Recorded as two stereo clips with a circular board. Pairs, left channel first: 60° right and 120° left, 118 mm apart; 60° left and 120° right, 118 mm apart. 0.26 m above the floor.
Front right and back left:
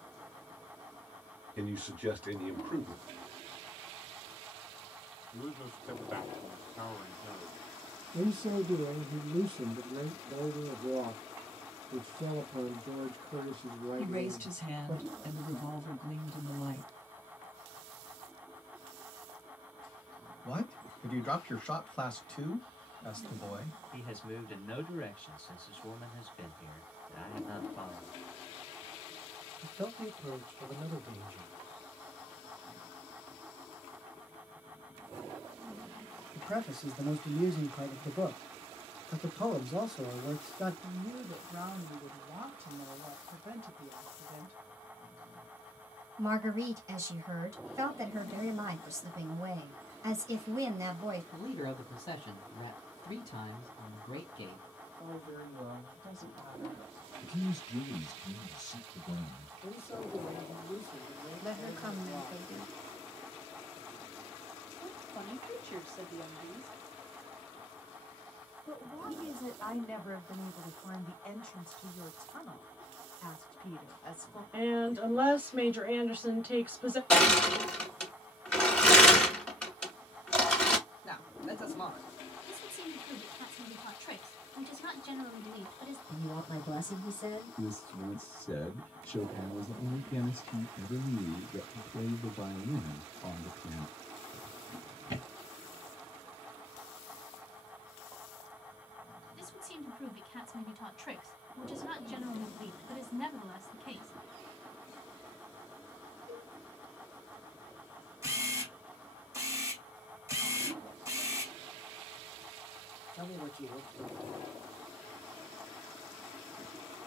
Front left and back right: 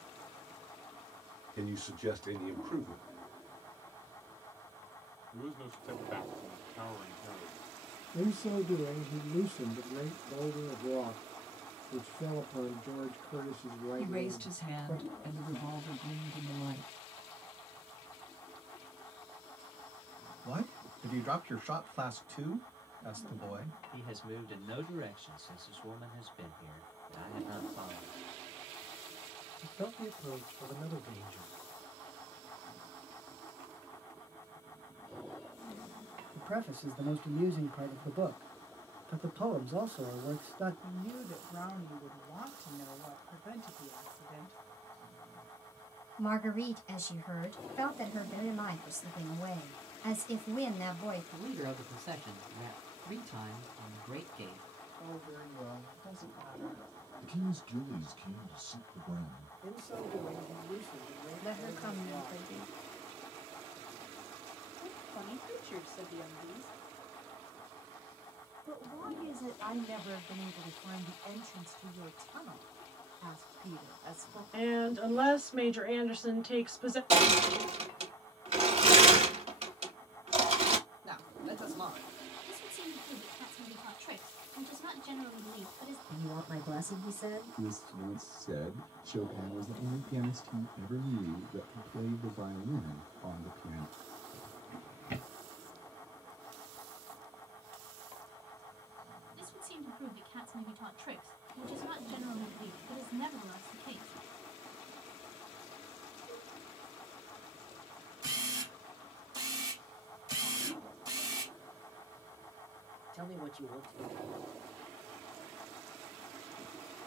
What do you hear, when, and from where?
1.6 s a man speaking: 165° right, 1.5 m
5.3 s a man speaking: 155° left, 1.5 m
8.1 s a man speaking: 110° left, 1.1 m
14.0 s a woman speaking: 10° right, 1.5 m
20.4 s a man speaking: 120° right, 1.0 m
23.9 s a man speaking: 135° right, 1.3 m
29.6 s a man speaking: 85° left, 1.0 m
36.4 s a man speaking: 165° right, 0.9 m
40.8 s a woman speaking: 95° left, 1.0 m
46.2 s a woman speaking: 100° left, 1.1 m
51.3 s a man speaking: 85° right, 1.9 m
55.0 s a woman speaking: 150° left, 1.3 m
57.2 s a man speaking: 100° right, 1.4 m
59.6 s a man speaking: 30° right, 1.0 m
61.4 s a woman speaking: 35° left, 1.0 m
64.8 s a woman speaking: 5° left, 1.2 m
68.7 s a woman speaking: 130° right, 1.2 m
74.5 s a woman speaking: 165° left, 1.0 m
77.1 s crushing: 140° right, 1.4 m
81.0 s a man speaking: 135° right, 2.0 m
82.5 s a woman speaking: 95° right, 1.7 m
86.1 s a woman speaking: 65° right, 1.9 m
87.6 s a man speaking: 125° right, 1.8 m
94.3 s a drawer: 175° left, 1.3 m
99.4 s a woman speaking: 150° right, 2 m
106.3 s a cowbell: 60° right, 0.7 m
108.2 s a camera shutter: 175° right, 1.2 m
113.1 s a man speaking: 30° right, 1.0 m